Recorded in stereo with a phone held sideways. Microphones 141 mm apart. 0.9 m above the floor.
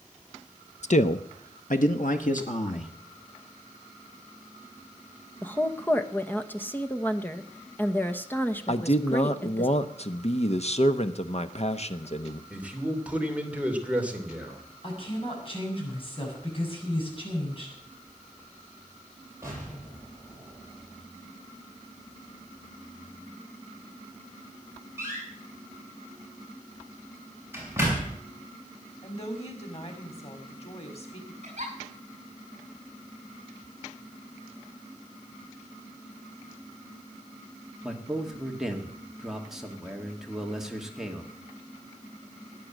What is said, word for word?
Still, I didn't like his eye. The whole court went out to see the wonder, and their astonishment was great. I did not want to be the servant of my passions anymore. If you will put him into his dressing gown. I cannot change myself because he is changed. And though he had denied himself the joy of speaking, but both were dim, dropped somewhere into a lesser scale.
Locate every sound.
0.8 s a man speaking: 55° left (ahead or behind), 0.8 m; by 2.9 s 60° left (ahead or behind), 1.6 m
5.4 s a woman speaking: 15° left (ahead or behind), 1.1 m
8.7 s a man speaking: 50° left (ahead or behind), 1.0 m
12.5 s a man speaking: 10° right (ahead or behind), 3 m
14.8 s a woman speaking: 40° left (ahead or behind), 7.5 m
19.4 s an explosion: 20° right (ahead or behind), 9.5 m
25.0 s a door slam: 20° right (ahead or behind), 6.5 m
29.0 s a woman speaking: 50° left (ahead or behind), 3 m
31.4 s a giggle: 50° right (ahead or behind), 8 m
37.8 s a man speaking: 5° right (ahead or behind), 2.5 m